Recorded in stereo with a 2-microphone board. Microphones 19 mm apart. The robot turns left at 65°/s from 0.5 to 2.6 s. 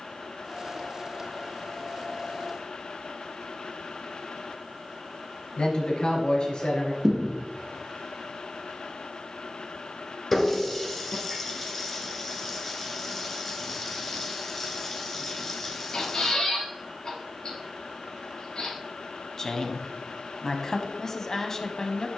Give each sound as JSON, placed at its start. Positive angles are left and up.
{"t": 5.6, "sound": "a man speaking", "side_deg": 60, "distance_m": 3.0}
{"t": 7.0, "sound": "a thud", "side_deg": -40, "distance_m": 2.5}
{"t": 10.3, "sound": "a running tap", "side_deg": 15, "distance_m": 1.8}
{"t": 15.9, "sound": "a squeak", "side_deg": 40, "distance_m": 3.0}
{"t": 19.4, "sound": "a woman speaking", "side_deg": 30, "distance_m": 1.1}
{"t": 21.0, "sound": "a woman speaking", "side_deg": 25, "distance_m": 1.0}